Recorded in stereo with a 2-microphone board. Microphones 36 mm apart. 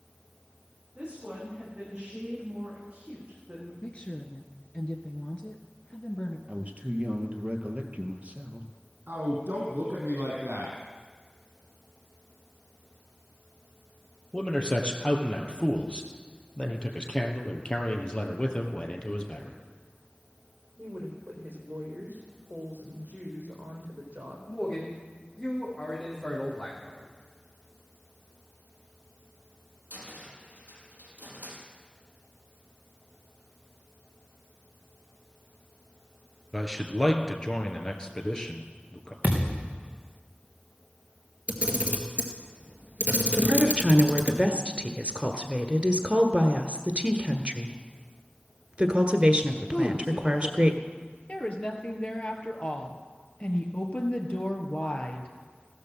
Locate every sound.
0.9 s a woman speaking: 20° right (ahead or behind), 9 m; by 3.7 s 30° right (ahead or behind), 7 m
3.8 s a woman speaking: 35° left (ahead or behind), 1.4 m
6.5 s a man speaking: 40° right (ahead or behind), 2 m
9.1 s a man speaking: 70° right (ahead or behind), 3.5 m
14.3 s a man speaking: 30° left (ahead or behind), 2.5 m
20.8 s a woman speaking: 65° right (ahead or behind), 4.5 m
24.5 s a man speaking: 25° left (ahead or behind), 5.5 m
29.9 s a cupboard door: 50° right (ahead or behind), 4 m
36.5 s a man speaking: 20° left (ahead or behind), 2.0 m
39.2 s a thud: 45° right (ahead or behind), 4 m
41.5 s a camera shutter: 40° right (ahead or behind), 2 m
43.4 s a woman speaking: 30° right (ahead or behind), 1.5 m
49.7 s a woman speaking: 40° left (ahead or behind), 2.5 m